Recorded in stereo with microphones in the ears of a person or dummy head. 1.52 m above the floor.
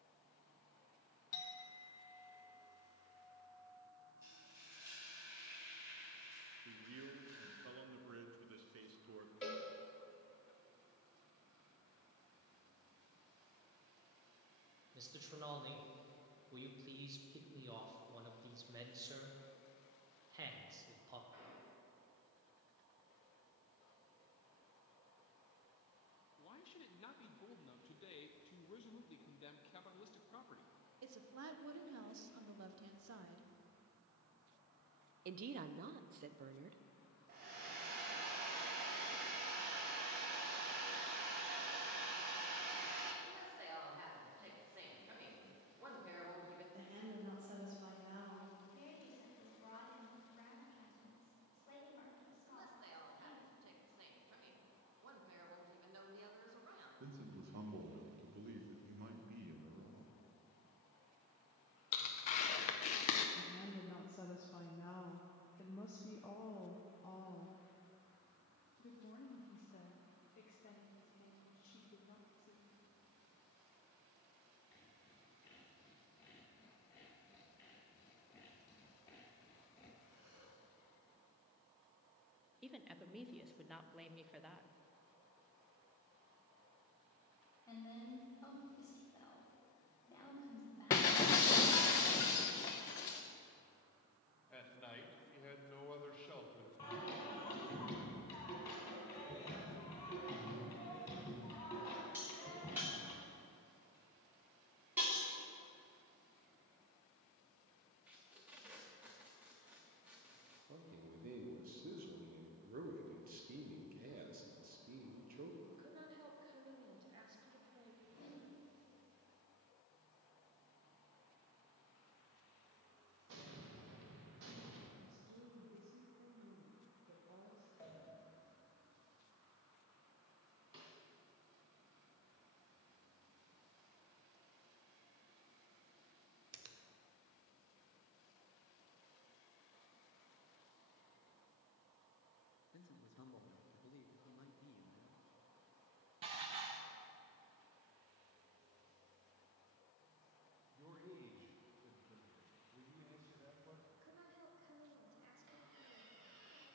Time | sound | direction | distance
1.3 | a clink | 20° left (ahead or behind) | 1.5 m
4.2 | frying | 10° right (ahead or behind) | 2.5 m
6.7 | a man speaking | 75° right (ahead or behind) | 0.9 m
9.4 | a cowbell | centre (ahead or behind) | 3.5 m
14.9 | a man speaking | 25° right (ahead or behind) | 1.2 m
21.3 | an explosion | 20° right (ahead or behind) | 4 m
26.4 | a man speaking | 25° left (ahead or behind) | 0.5 m
31.0 | a woman speaking | 80° right | 0.9 m
35.2 | a woman speaking | 50° right (ahead or behind) | 0.5 m
37.3 | a hair dryer | 50° right (ahead or behind) | 1.3 m
43.2 | a woman speaking | 15° right (ahead or behind) | 3 m
46.7 | a woman speaking | 40° right (ahead or behind) | 2.5 m
48.7 | a woman speaking | 40° left (ahead or behind) | 2.5 m
52.5 | a woman speaking | 80° right | 1.6 m
57.0 | a man speaking | 50° right (ahead or behind) | 1.2 m
61.9 | tearing paper | 40° left (ahead or behind) | 0.5 m
63.4 | a woman speaking | 15° left (ahead or behind) | 0.6 m
68.8 | a woman speaking | 40° left (ahead or behind) | 0.8 m
74.7 | sawing | 15° left (ahead or behind) | 2.5 m
80.0 | breathing | 80° right | 3.5 m
82.6 | a woman speaking | 5° right (ahead or behind) | 0.6 m
87.7 | a woman speaking | 15° left (ahead or behind) | 2 m
90.9 | breaking glass | 15° left (ahead or behind) | 0.6 m
94.5 | a man speaking | centre (ahead or behind) | 1.2 m
96.8 | singing | 15° left (ahead or behind) | 3 m
102.1 | a crack | 15° right (ahead or behind) | 3 m
108.1 | tape being pulled | 5° right (ahead or behind) | 1.0 m
110.7 | a man speaking | 45° right (ahead or behind) | 1.2 m
115.7 | a woman speaking | 30° right (ahead or behind) | 1.5 m
118.0 | a whoosh | 40° left (ahead or behind) | 2.5 m
123.3 | an explosion | 65° right (ahead or behind) | 1.5 m
125.0 | a woman speaking | 75° right (ahead or behind) | 1.2 m
127.8 | a pop | 10° left (ahead or behind) | 3 m
130.7 | a snare drum | 25° right (ahead or behind) | 2.5 m
136.5 | a finger snap | 60° right (ahead or behind) | 0.9 m
142.7 | a man speaking | 70° left (ahead or behind) | 0.8 m
146.2 | dishes clattering | 30° right (ahead or behind) | 0.8 m
150.7 | a man speaking | 20° right (ahead or behind) | 1.1 m
153.9 | a woman speaking | 80° right | 1.2 m
155.5 | a squeak | 50° right (ahead or behind) | 1.4 m